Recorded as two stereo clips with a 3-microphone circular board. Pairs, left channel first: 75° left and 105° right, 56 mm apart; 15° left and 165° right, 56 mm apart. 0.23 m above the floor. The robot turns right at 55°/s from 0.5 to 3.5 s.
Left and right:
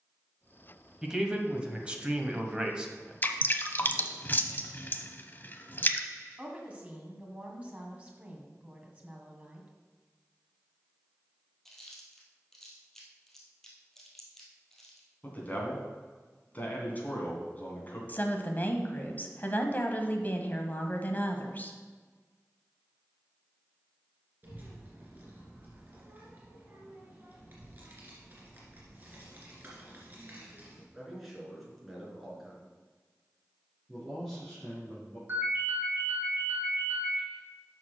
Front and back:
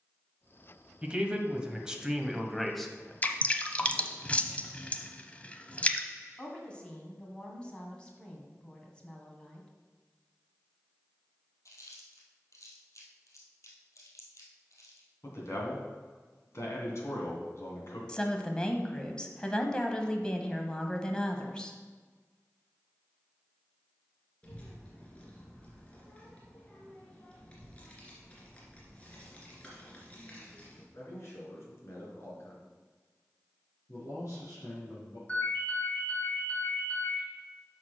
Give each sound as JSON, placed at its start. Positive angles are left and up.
{"t": 1.0, "sound": "a man speaking", "azimuth_deg": -160, "distance_m": 1.0}
{"t": 3.2, "sound": "dripping", "azimuth_deg": 50, "distance_m": 0.7}
{"t": 6.4, "sound": "a woman speaking", "azimuth_deg": -50, "distance_m": 1.9}
{"t": 11.7, "sound": "chewing", "azimuth_deg": -10, "distance_m": 2.0}
{"t": 15.2, "sound": "a man speaking", "azimuth_deg": 25, "distance_m": 2.5}
{"t": 18.1, "sound": "a woman speaking", "azimuth_deg": 75, "distance_m": 1.1}
{"t": 24.4, "sound": "a child speaking", "azimuth_deg": -50, "distance_m": 2.0}
{"t": 30.9, "sound": "a man speaking", "azimuth_deg": -20, "distance_m": 3.0}
{"t": 33.9, "sound": "a man speaking", "azimuth_deg": -5, "distance_m": 3.5}
{"t": 35.3, "sound": "a ringtone", "azimuth_deg": -45, "distance_m": 4.0}